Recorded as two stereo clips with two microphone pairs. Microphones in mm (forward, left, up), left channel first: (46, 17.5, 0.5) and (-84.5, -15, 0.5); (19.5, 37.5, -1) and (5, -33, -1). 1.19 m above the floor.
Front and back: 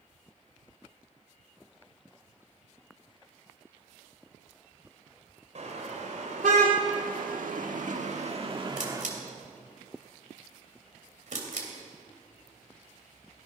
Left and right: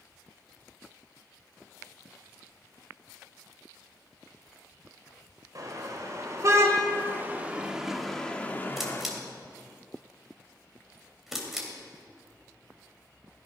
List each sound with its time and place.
5.5 s a car horn: 135° right, 3 m; by 9.1 s 130° left, 1.8 m
8.8 s a camera shutter: 175° left, 3 m